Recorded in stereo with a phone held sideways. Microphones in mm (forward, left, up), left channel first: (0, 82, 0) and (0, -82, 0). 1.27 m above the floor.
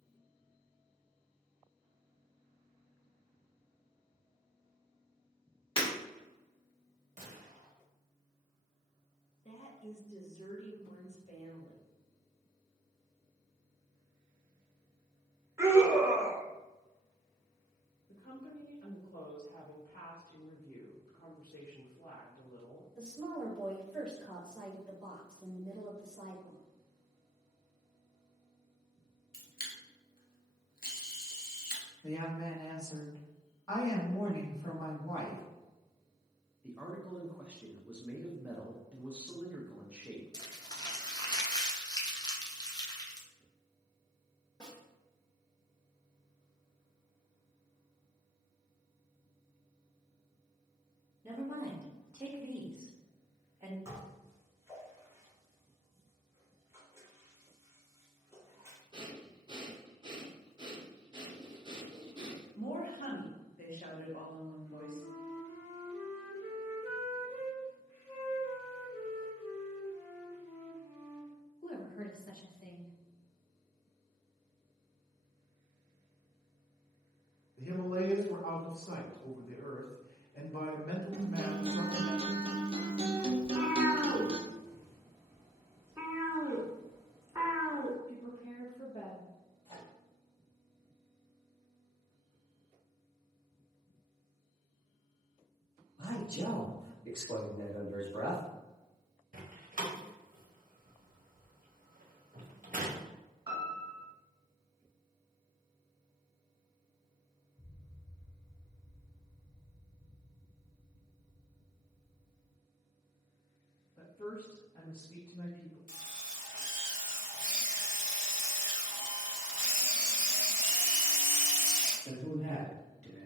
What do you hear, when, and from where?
5.8 s breaking glass: 40° left (ahead or behind), 1.4 m
7.2 s a gunshot: 50° right (ahead or behind), 0.7 m
9.4 s a woman speaking: 45° left (ahead or behind), 0.9 m
15.6 s a scream: 15° right (ahead or behind), 0.9 m
18.1 s a woman speaking: 85° left, 1.1 m
22.9 s a woman speaking: 5° left (ahead or behind), 2.0 m
29.3 s a camera shutter: 70° left (ahead or behind), 0.8 m
32.0 s a woman speaking: 25° left (ahead or behind), 1.5 m
36.6 s a man speaking: 10° right (ahead or behind), 0.6 m
40.3 s crumpling: 25° left (ahead or behind), 0.6 m
44.6 s a snare drum: 25° left (ahead or behind), 1.1 m
51.2 s a woman speaking: 15° right (ahead or behind), 0.9 m
53.9 s dishes clattering: 15° right (ahead or behind), 1.5 m
58.9 s breathing: 30° right (ahead or behind), 0.6 m
62.6 s a woman speaking: 60° left (ahead or behind), 0.8 m
64.7 s a flute: 15° left (ahead or behind), 2.0 m
71.6 s a woman speaking: 60° left (ahead or behind), 0.7 m
77.6 s a man speaking: 85° left, 1.0 m
81.1 s a guitar: 40° right (ahead or behind), 0.5 m
83.4 s a cat meowing: 15° right (ahead or behind), 0.8 m
88.1 s a woman speaking: 40° left (ahead or behind), 0.7 m
89.7 s a microwave: 35° left (ahead or behind), 1.7 m
96.0 s a man speaking: 30° left (ahead or behind), 1.6 m
99.3 s a door slam: 60° right (ahead or behind), 0.7 m
103.5 s a piano: 25° right (ahead or behind), 1.2 m
107.6 s an explosion: 25° left (ahead or behind), 0.6 m
114.0 s a woman speaking: 35° left (ahead or behind), 1.2 m
115.9 s a drill: 55° left (ahead or behind), 0.9 m
122.0 s a man speaking: 50° left (ahead or behind), 1.7 m